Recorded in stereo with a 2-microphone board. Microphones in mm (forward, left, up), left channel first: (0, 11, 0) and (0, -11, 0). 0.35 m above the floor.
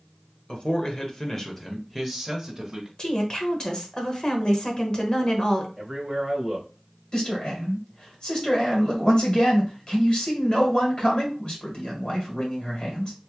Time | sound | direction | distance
0.5 | a man speaking | 40° left (ahead or behind) | 1.0 m
3.0 | a woman speaking | 35° left (ahead or behind) | 1.0 m
5.8 | a man speaking | 20° right (ahead or behind) | 1.3 m
7.1 | a man speaking | 40° left (ahead or behind) | 2.0 m